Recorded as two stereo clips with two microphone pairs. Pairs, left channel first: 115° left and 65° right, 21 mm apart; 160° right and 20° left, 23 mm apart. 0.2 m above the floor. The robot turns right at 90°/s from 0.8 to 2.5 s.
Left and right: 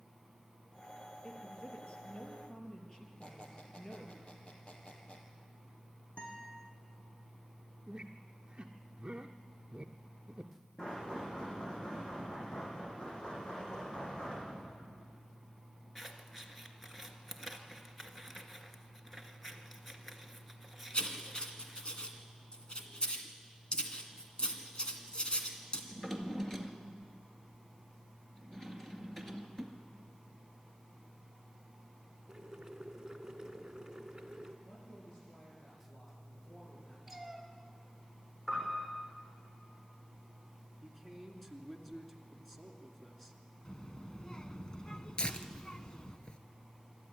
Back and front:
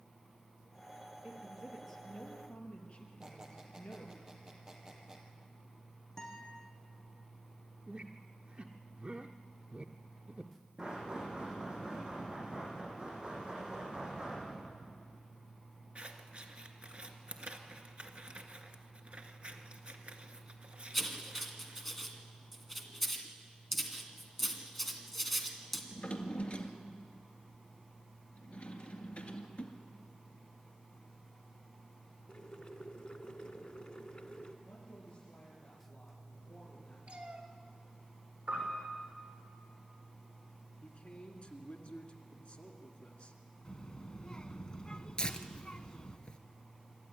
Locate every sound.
1.2 s a woman speaking: 65° left, 4 m; by 4.2 s 175° left, 4 m
3.2 s a squeak: 90° left, 3 m
6.2 s a guitar: 135° left, 4.5 m
7.9 s a squeak: 10° right, 1.2 m
10.8 s knocking: 70° left, 9.5 m
15.9 s scissors: 30° left, 1.9 m
20.9 s writing: 115° left, 2 m
25.9 s a drawer: 165° right, 2 m
32.3 s boiling: 125° right, 1.5 m
34.6 s a woman speaking: 160° left, 7.5 m
37.1 s a cat meowing: 25° left, 2 m
38.5 s a piano: 35° left, 9.5 m
40.8 s a man speaking: 155° right, 2.5 m
43.6 s a child speaking: 165° left, 0.9 m
45.2 s tearing paper: 160° left, 1.2 m